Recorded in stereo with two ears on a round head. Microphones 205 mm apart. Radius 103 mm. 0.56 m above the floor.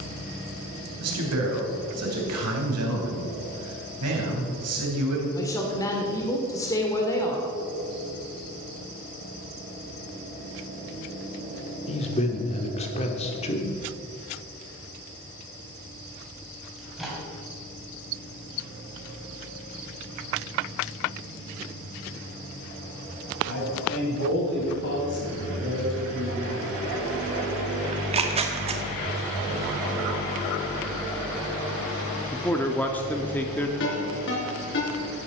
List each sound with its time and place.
1.0 s a man speaking: 75° right (ahead or behind), 3.5 m
5.3 s a woman speaking: 15° left (ahead or behind), 1.7 m
11.9 s a man speaking: 30° left (ahead or behind), 1.4 m
16.8 s a microwave: centre (ahead or behind), 2.5 m
23.4 s a man speaking: 50° left (ahead or behind), 4.5 m
27.9 s tearing paper: 25° right (ahead or behind), 1.3 m
32.3 s a man speaking: 5° left (ahead or behind), 0.9 m
33.8 s a ringtone: 55° left (ahead or behind), 4 m